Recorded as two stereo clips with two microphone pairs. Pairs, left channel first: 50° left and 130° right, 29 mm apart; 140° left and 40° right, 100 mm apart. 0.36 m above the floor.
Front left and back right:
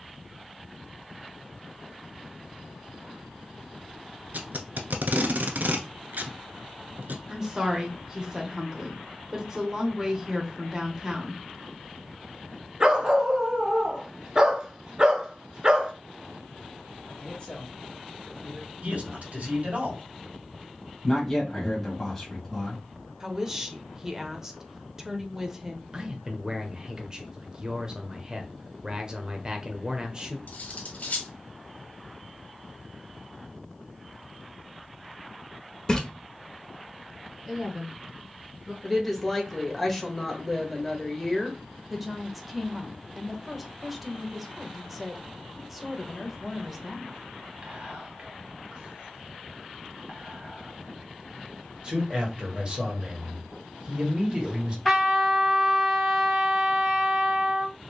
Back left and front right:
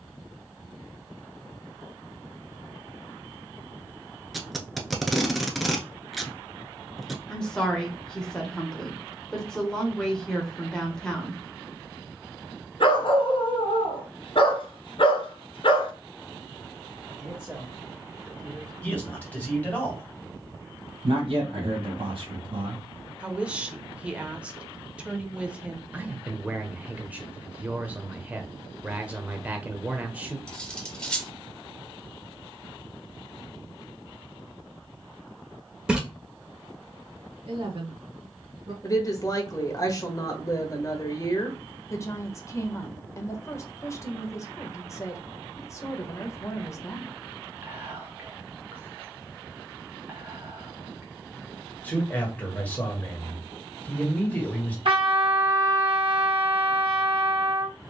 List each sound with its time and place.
4.3 s tape being pulled: 130° right, 0.8 m
7.3 s a woman speaking: 150° right, 1.1 m
12.8 s a dog barking: 170° left, 1.3 m
17.1 s a man speaking: 30° left, 1.6 m
18.8 s a man speaking: 150° right, 2 m
21.0 s a man speaking: 30° right, 1.8 m
23.2 s a woman speaking: 95° right, 0.8 m
25.9 s a man speaking: 100° right, 0.9 m
30.5 s cutlery clinking: 60° left, 1.1 m
35.9 s a splash: 25° left, 1.1 m
37.5 s a woman speaking: 30° right, 1.9 m
38.8 s a woman speaking: 140° left, 1.0 m
41.9 s a woman speaking: 150° left, 0.9 m
47.6 s whispering: 95° right, 1.9 m
51.8 s a man speaking: 160° right, 1.8 m
54.9 s a trumpet: 35° right, 2.5 m